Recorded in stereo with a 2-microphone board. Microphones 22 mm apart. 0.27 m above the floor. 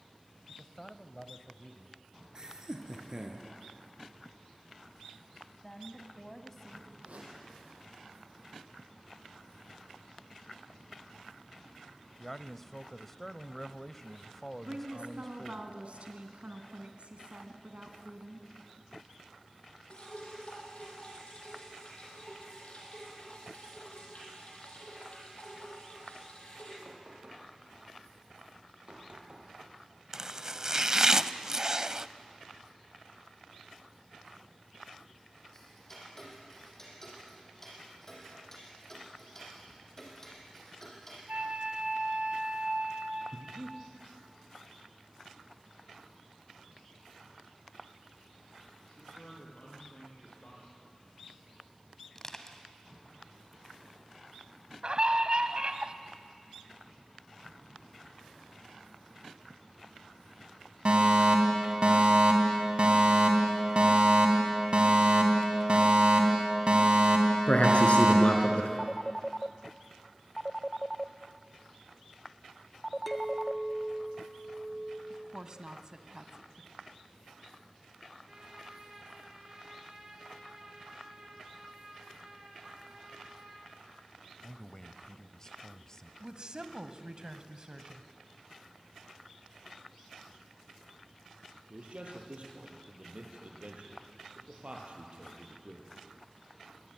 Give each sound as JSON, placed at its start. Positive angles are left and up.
{"t": 0.5, "sound": "a man speaking", "side_deg": 30, "distance_m": 1.3}
{"t": 2.4, "sound": "laughter", "side_deg": -30, "distance_m": 3.5}
{"t": 5.6, "sound": "a woman speaking", "side_deg": 10, "distance_m": 2.0}
{"t": 7.0, "sound": "a whoosh", "side_deg": -70, "distance_m": 7.0}
{"t": 12.2, "sound": "a man speaking", "side_deg": 10, "distance_m": 0.9}
{"t": 14.6, "sound": "a woman speaking", "side_deg": -60, "distance_m": 3.0}
{"t": 19.9, "sound": "dripping", "side_deg": 55, "distance_m": 8.0}
{"t": 26.9, "sound": "knocking", "side_deg": -40, "distance_m": 5.5}
{"t": 30.1, "sound": "chopping", "side_deg": -25, "distance_m": 0.6}
{"t": 35.5, "sound": "ticking", "side_deg": 20, "distance_m": 6.5}
{"t": 41.3, "sound": "a flute", "side_deg": -70, "distance_m": 3.5}
{"t": 43.3, "sound": "breathing", "side_deg": -45, "distance_m": 5.0}
{"t": 48.9, "sound": "a man speaking", "side_deg": 65, "distance_m": 8.5}
{"t": 52.1, "sound": "crushing", "side_deg": 25, "distance_m": 2.0}
{"t": 54.8, "sound": "a scream", "side_deg": -45, "distance_m": 1.5}
{"t": 60.9, "sound": "a fire alarm", "side_deg": -50, "distance_m": 3.5}
{"t": 67.5, "sound": "a man speaking", "side_deg": 65, "distance_m": 4.0}
{"t": 68.8, "sound": "a phone ringing", "side_deg": 10, "distance_m": 0.8}
{"t": 73.1, "sound": "a clink", "side_deg": 0, "distance_m": 2.0}
{"t": 75.1, "sound": "a woman speaking", "side_deg": -30, "distance_m": 1.8}
{"t": 78.3, "sound": "a trumpet", "side_deg": -25, "distance_m": 4.5}
{"t": 84.4, "sound": "a man speaking", "side_deg": 25, "distance_m": 1.0}
{"t": 86.2, "sound": "a woman speaking", "side_deg": -35, "distance_m": 1.6}
{"t": 91.7, "sound": "a man speaking", "side_deg": -55, "distance_m": 6.0}